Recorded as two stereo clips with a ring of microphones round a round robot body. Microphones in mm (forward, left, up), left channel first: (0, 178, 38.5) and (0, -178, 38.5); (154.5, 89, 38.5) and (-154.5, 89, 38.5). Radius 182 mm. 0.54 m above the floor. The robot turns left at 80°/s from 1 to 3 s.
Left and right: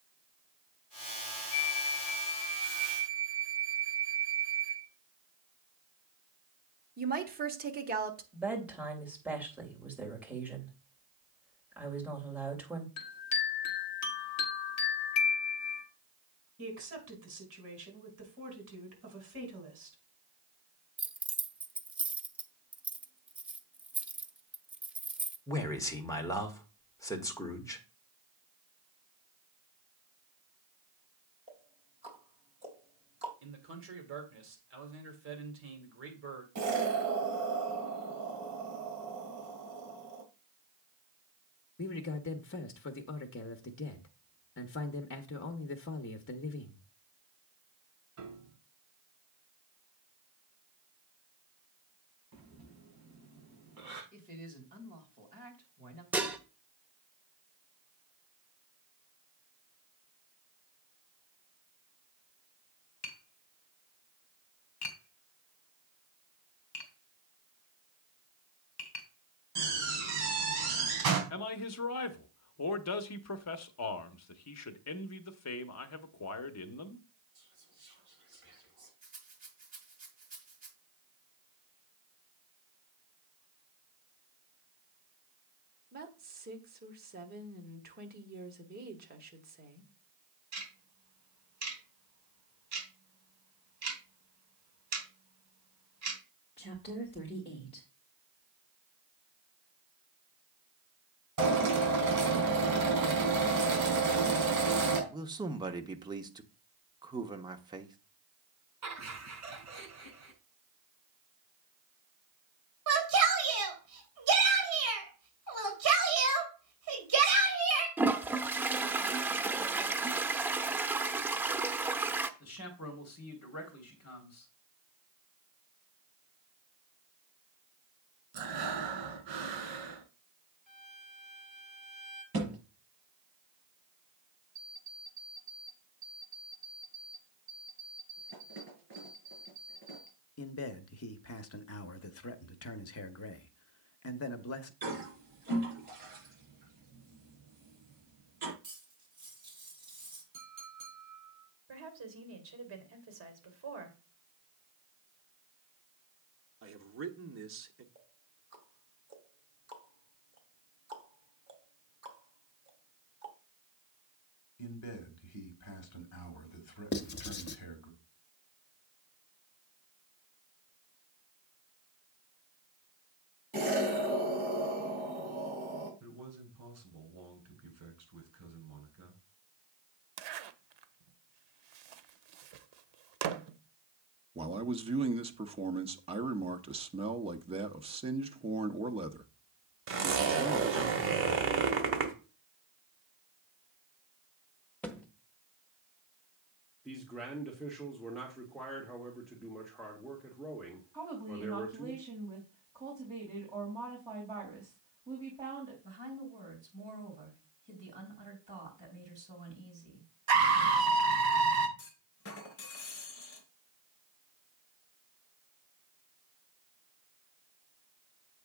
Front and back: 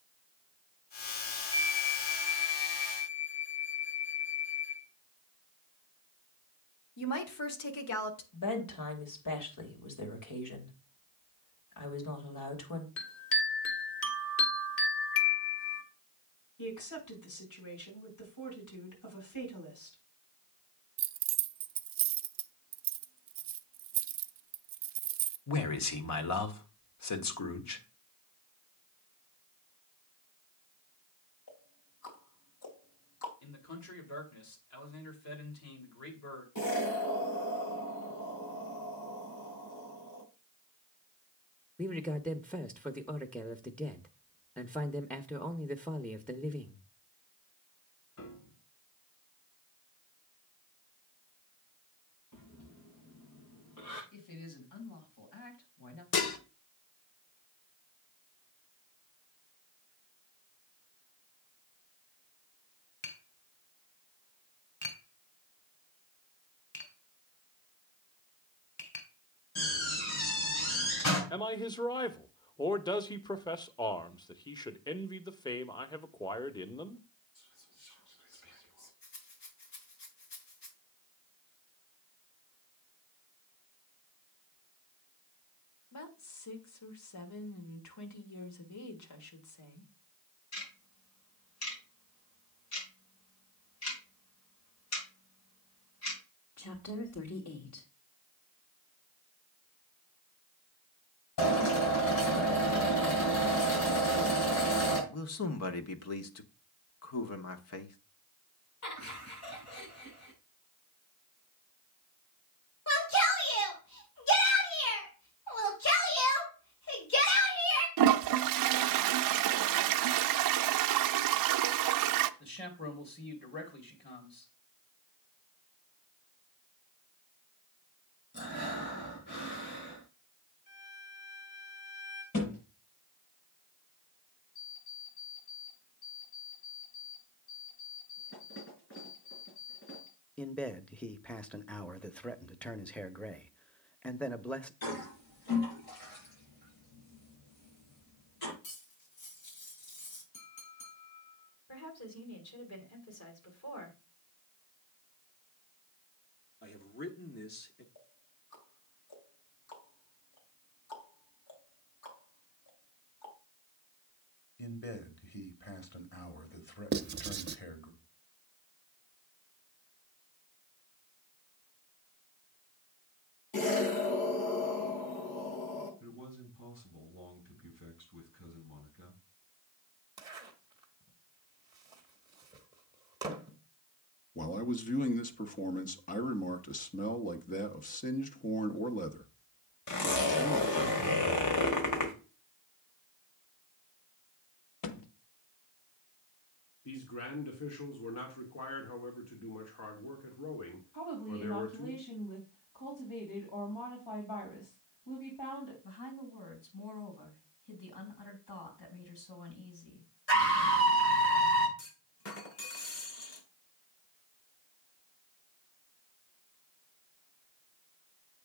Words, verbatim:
You might first take a gallop. T- Bedtime especially was their occasion. I was not allowed to. Un- He accepted the situation with the fortitude of a fatalist. "Where is he, my love?" said Scrooge. In the country of darkness, Alexander fed and tamed great birds. We regard them first for the oracle of the dead, and find them after only the folly of the living. If it is an unlawful act, why not? Am I his rival, or does he profess arms that he should envy the fame I have acquired in them? About six or seven and twenty years of age, I should say. Chapter thirty-eight. Will somebody be pleased to cover my face? We'll kill you! Get out here! We'll kill you! Get out here! The chaperone will see you directly she comes. In bed, he passed an hour that threatened to turn his hair gray, and then a blessed... Perhaps his union should have been emphasized before. I have written this... In... In bed, he passed an hour that threatened to turn his hair gray. It was impossible long to be vexed with Cousin Monica. While I was viewing this performance, I remarked a smell like that of singed horn or leather. These grand officials were not required, however, to do much hard work at rowing. Probably inoculation with cultivated or modified virus will be found behind the words, moreover, hid the unuttered thought that made her so uneasy.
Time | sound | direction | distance
1.5 | a flute | 75° left | 0.6 m
7.0 | a woman speaking | 30° right | 1.5 m
8.3 | a woman speaking | 5° right | 3 m
13.0 | a chime | 45° left | 2 m
16.6 | a woman speaking | 35° right | 5 m
21.0 | keys jangling | 175° right | 0.6 m
25.5 | a man speaking | 10° left | 1.6 m
31.5 | ticking | 20° right | 3.5 m
33.4 | a man speaking | 40° right | 2.5 m
36.5 | an explosion | 50° right | 2.5 m
41.8 | a man speaking | 85° left | 0.9 m
48.2 | a piano | 45° right | 1.4 m
52.3 | breathing | 40° right | 6.5 m
54.1 | a woman speaking | 25° right | 3.5 m
56.1 | dishes clattering | 5° right | 1.3 m
63.0 | tapping | 50° left | 2.5 m
69.5 | a door slam | 50° right | 4 m
71.3 | a man speaking | 70° left | 1.0 m
77.3 | whispering | 35° right | 7 m
79.0 | a rattle | 25° right | 3.5 m
85.9 | a woman speaking | 30° right | 1.8 m
90.5 | ticking | 45° right | 3.5 m
96.6 | a woman speaking | 20° left | 2.5 m
101.4 | a drill | 50° right | 4 m
105.1 | a man speaking | 15° right | 1.0 m
108.8 | laughter | 45° right | 6 m
112.9 | a shout | 45° right | 2.5 m
118.0 | a toilet flushing | 175° right | 0.6 m
122.4 | a man speaking | 50° left | 2 m
128.3 | breathing | 60° right | 2 m
130.7 | a violin | straight ahead | 3.5 m
132.3 | a thud | 45° right | 5 m
134.6 | an alarm clock | 55° right | 4 m
140.4 | a man speaking | 85° left | 1.0 m
144.8 | a toilet flushing | 25° right | 6.5 m
148.6 | cutlery clinking | 15° right | 3 m
150.3 | a clink | 50° right | 6 m
151.7 | a woman speaking | 40° right | 2.5 m
156.6 | a man speaking | 50° right | 1.3 m
157.9 | ticking | 35° right | 2.5 m
164.6 | a man speaking | 50° left | 2 m
166.9 | writing | 140° left | 0.7 m
173.5 | an explosion | 25° right | 6.5 m
176.0 | a man speaking | 50° right | 4 m
180.2 | a zipper | 100° right | 0.7 m
184.3 | a man speaking | 35° right | 0.9 m
189.9 | a zipper | 35° right | 1.8 m
194.8 | a thud | 5° left | 0.9 m
196.8 | a man speaking | straight ahead | 2.0 m
200.9 | a woman speaking | 10° right | 3 m
205.8 | a woman speaking | 20° right | 5 m
210.3 | a scream | 50° right | 3 m
211.8 | a clunk | 40° left | 1.8 m